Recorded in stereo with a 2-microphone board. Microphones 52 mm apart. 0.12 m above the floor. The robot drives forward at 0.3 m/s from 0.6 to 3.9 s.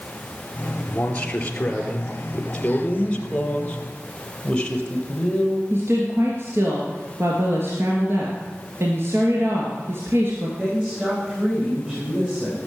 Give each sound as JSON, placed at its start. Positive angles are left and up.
{"t": 0.9, "sound": "a man speaking", "side_deg": 25, "distance_m": 1.8}
{"t": 5.7, "sound": "a woman speaking", "side_deg": -55, "distance_m": 2.0}
{"t": 10.6, "sound": "a woman speaking", "side_deg": -30, "distance_m": 8.0}